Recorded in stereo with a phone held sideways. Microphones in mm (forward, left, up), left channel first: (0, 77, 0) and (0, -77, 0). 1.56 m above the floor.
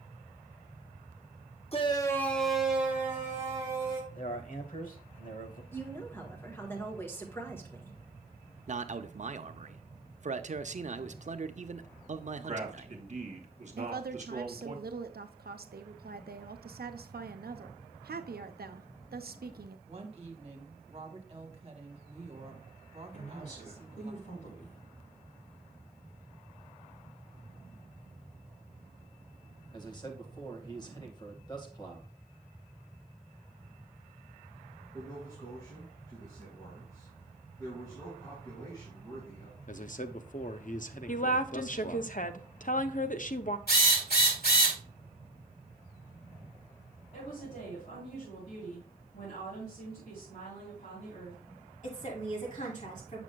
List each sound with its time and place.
1.7 s a shout: 40° left (ahead or behind), 0.9 m; by 4.0 s 20° right (ahead or behind), 2.5 m
4.1 s a man speaking: 60° left (ahead or behind), 1.1 m
5.7 s a woman speaking: 15° left (ahead or behind), 1.5 m
8.7 s a man speaking: 50° right (ahead or behind), 0.5 m
12.4 s a man speaking: 50° right (ahead or behind), 1.4 m
13.8 s a woman speaking: 85° right, 0.7 m
19.9 s a woman speaking: 40° right (ahead or behind), 1.6 m
23.1 s a man speaking: 55° left (ahead or behind), 5 m
29.7 s a man speaking: 30° left (ahead or behind), 1.6 m
34.9 s a man speaking: 25° left (ahead or behind), 3 m
39.7 s a man speaking: 55° left (ahead or behind), 0.5 m
41.1 s a woman speaking: 60° left (ahead or behind), 0.6 m
43.7 s a drill: 90° left, 1.9 m
47.1 s a woman speaking: 55° left (ahead or behind), 3.5 m
51.8 s a woman speaking: 50° left (ahead or behind), 3 m